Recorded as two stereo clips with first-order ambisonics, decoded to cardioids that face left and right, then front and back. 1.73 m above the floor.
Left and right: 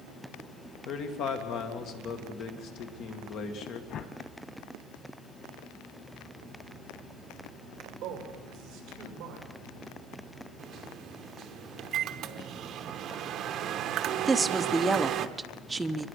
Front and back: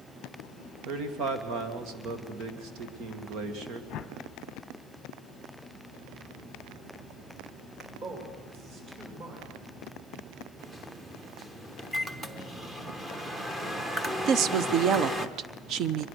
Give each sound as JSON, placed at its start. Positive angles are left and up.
{"t": 0.8, "sound": "a man speaking", "azimuth_deg": 135, "distance_m": 2.0}
{"t": 3.9, "sound": "a whoosh", "azimuth_deg": 45, "distance_m": 1.2}
{"t": 8.0, "sound": "a man speaking", "azimuth_deg": -135, "distance_m": 6.5}
{"t": 10.6, "sound": "a microwave", "azimuth_deg": -105, "distance_m": 0.9}
{"t": 14.3, "sound": "a woman speaking", "azimuth_deg": -170, "distance_m": 0.6}